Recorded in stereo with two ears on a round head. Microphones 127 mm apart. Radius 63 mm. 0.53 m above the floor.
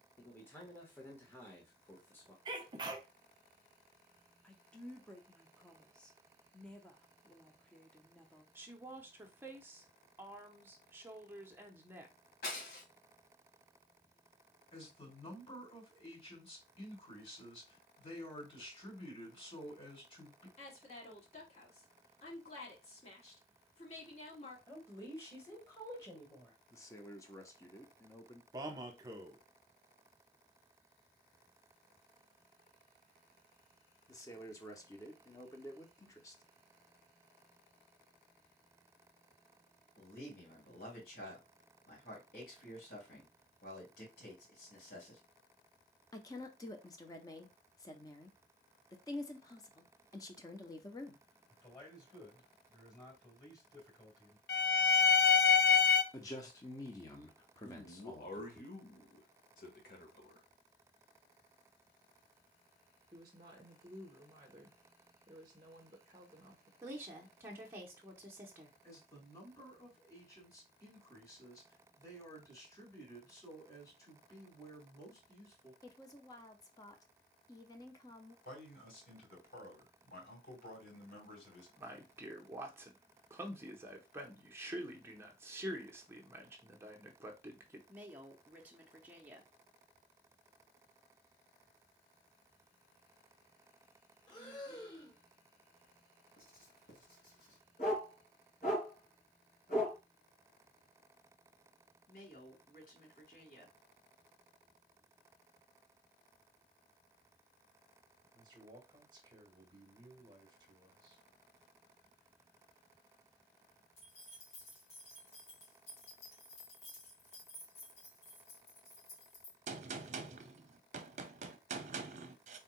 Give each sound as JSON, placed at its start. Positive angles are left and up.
{"t": 0.2, "sound": "a man speaking", "side_deg": 15, "distance_m": 1.3}
{"t": 2.5, "sound": "a sneeze", "side_deg": -30, "distance_m": 0.9}
{"t": 4.4, "sound": "a woman speaking", "side_deg": 5, "distance_m": 0.8}
{"t": 8.6, "sound": "a woman speaking", "side_deg": -15, "distance_m": 0.8}
{"t": 12.4, "sound": "breaking glass", "side_deg": 70, "distance_m": 2.0}
{"t": 14.7, "sound": "a man speaking", "side_deg": 40, "distance_m": 3.0}
{"t": 20.6, "sound": "a woman speaking", "side_deg": 45, "distance_m": 1.6}
{"t": 24.7, "sound": "a woman speaking", "side_deg": 20, "distance_m": 1.7}
{"t": 26.7, "sound": "a man speaking", "side_deg": 20, "distance_m": 0.8}
{"t": 28.5, "sound": "a man speaking", "side_deg": -25, "distance_m": 0.8}
{"t": 34.1, "sound": "a man speaking", "side_deg": 25, "distance_m": 0.8}
{"t": 40.0, "sound": "a man speaking", "side_deg": 75, "distance_m": 2.5}
{"t": 46.1, "sound": "a woman speaking", "side_deg": 25, "distance_m": 0.7}
{"t": 51.5, "sound": "a man speaking", "side_deg": 30, "distance_m": 2.5}
{"t": 54.5, "sound": "a violin", "side_deg": 80, "distance_m": 0.6}
{"t": 56.1, "sound": "a man speaking", "side_deg": 25, "distance_m": 0.7}
{"t": 57.6, "sound": "a man speaking", "side_deg": 65, "distance_m": 1.6}
{"t": 63.1, "sound": "a woman speaking", "side_deg": -25, "distance_m": 1.1}
{"t": 66.8, "sound": "a woman speaking", "side_deg": -20, "distance_m": 0.9}
{"t": 68.8, "sound": "a man speaking", "side_deg": 30, "distance_m": 3.0}
{"t": 75.8, "sound": "a woman speaking", "side_deg": 25, "distance_m": 0.7}
{"t": 78.5, "sound": "a man speaking", "side_deg": 70, "distance_m": 3.0}
{"t": 81.8, "sound": "a man speaking", "side_deg": -20, "distance_m": 0.9}
{"t": 87.9, "sound": "a woman speaking", "side_deg": -15, "distance_m": 0.7}
{"t": 94.3, "sound": "breathing", "side_deg": 35, "distance_m": 1.4}
{"t": 96.4, "sound": "writing", "side_deg": 75, "distance_m": 2.5}
{"t": 97.8, "sound": "a dog barking", "side_deg": 55, "distance_m": 2.0}
{"t": 102.1, "sound": "a woman speaking", "side_deg": 70, "distance_m": 3.5}
{"t": 108.3, "sound": "a man speaking", "side_deg": -30, "distance_m": 1.6}
{"t": 114.0, "sound": "keys jangling", "side_deg": 75, "distance_m": 2.5}
{"t": 119.7, "sound": "a gunshot", "side_deg": -50, "distance_m": 0.6}